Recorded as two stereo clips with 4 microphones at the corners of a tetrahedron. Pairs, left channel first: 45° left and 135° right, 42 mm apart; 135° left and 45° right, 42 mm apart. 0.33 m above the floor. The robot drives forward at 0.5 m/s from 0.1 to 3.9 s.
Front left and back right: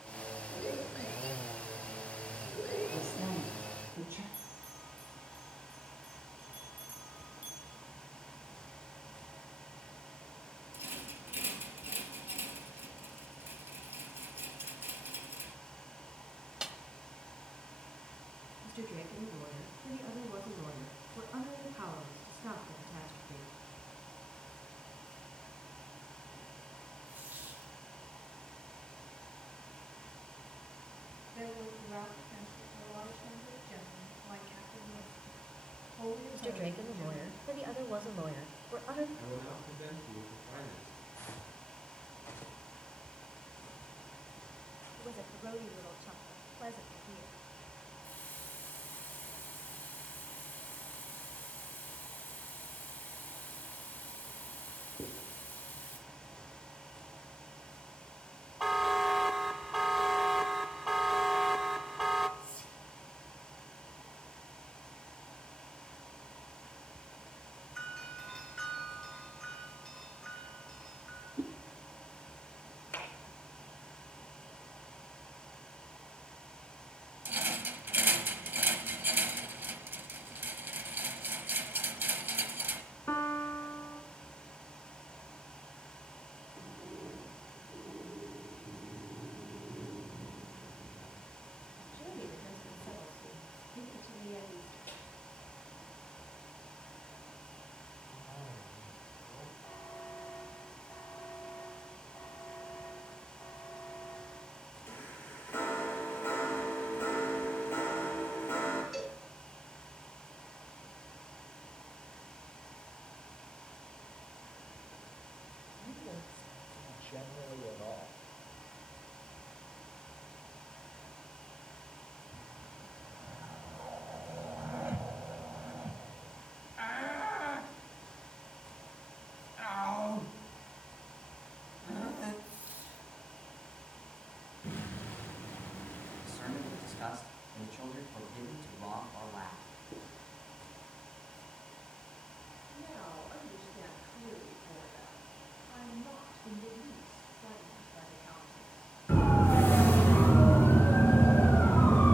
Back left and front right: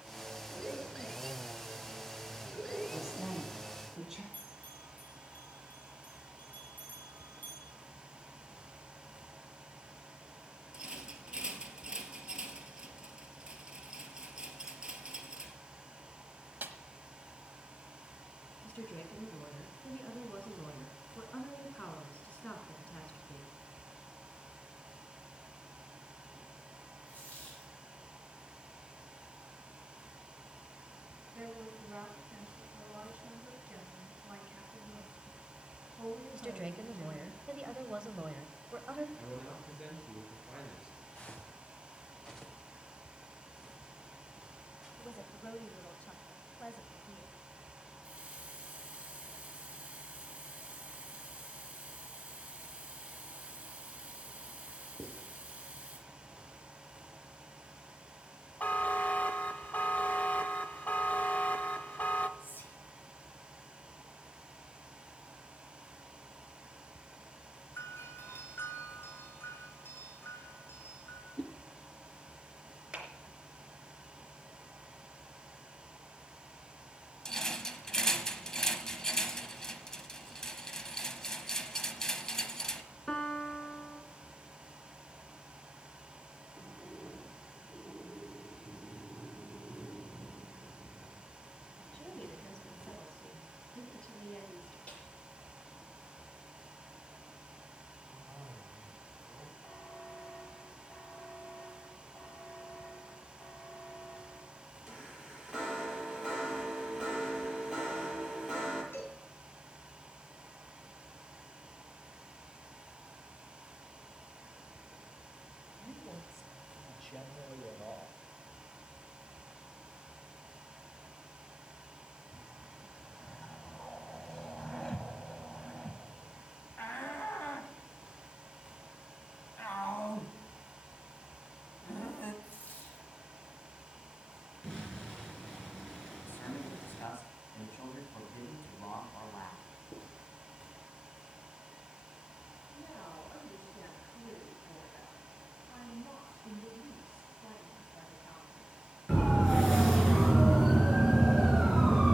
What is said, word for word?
Good try. Mister Drake and the lawyer, and the other was a lawyer, were utterly powerless to stop the catastrophe. There were throughout the country a large number of gentlemen like Captain Winston. Mister Drake and the lawyer, and the other was a lawyer, were utterly... I will now present you with the finest. It was a throaty little chuckle, pleasant to hear. Generally at all. Ah! Ow! Discernment with disgust, and the children forbidden to romp or laugh. Now understand clearly, Florida. I'm not in the least frightened by the countenance.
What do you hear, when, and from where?
0.5 s a zipper: 60° left, 5.5 m; by 3.5 s 75° left, 5 m
2.9 s a woman speaking: 130° right, 8 m
4.3 s a bell: straight behind, 6.5 m
10.7 s a rattle: 115° right, 2 m
16.6 s a snare drum: 65° right, 1.2 m
18.6 s a woman speaking: 170° right, 3 m
27.1 s a dropped coin: 170° right, 6.5 m
31.4 s a woman speaking: 95° right, 2.5 m
36.3 s a woman speaking: 100° right, 1.3 m
39.2 s a man speaking: 125° right, 6 m
41.1 s footsteps: 75° left, 1.5 m; by 44.9 s 40° left, 6 m
45.0 s a woman speaking: straight behind, 1.3 m
48.0 s a running tap: 20° left, 3 m
55.0 s writing: 155° right, 3.5 m
58.6 s a buzzer: 135° left, 0.8 m
62.4 s whispering: 105° left, 2.5 m
67.8 s a doorbell: 115° left, 4.5 m
71.4 s a whoosh: 145° right, 2 m
72.9 s a clap: 25° left, 3 m
77.2 s a rattle: 150° right, 1.1 m
83.1 s a piano: 60° left, 0.9 m
86.6 s a sliding door: 160° right, 9 m
91.9 s a woman speaking: 65° left, 2.5 m
94.9 s a snare drum: 70° left, 7 m
98.1 s a cough: 15° right, 2 m
99.6 s a buzzer: 65° left, 4.5 m
104.9 s a chime: 40° left, 7 m
108.9 s a cowbell: 140° left, 2.5 m
115.8 s a man speaking: 50° left, 1.6 m
122.3 s a whoosh: 150° right, 0.9 m
126.8 s a shout: 105° left, 2 m
132.4 s a dropped coin: 175° right, 5.5 m
134.6 s an explosion: 55° left, 5 m
136.2 s a man speaking: 145° left, 2.5 m
139.9 s writing: straight behind, 4.5 m
142.7 s a woman speaking: 100° left, 2.5 m
149.1 s a siren: 50° left, 5.5 m; by 152.1 s 40° left, 3.5 m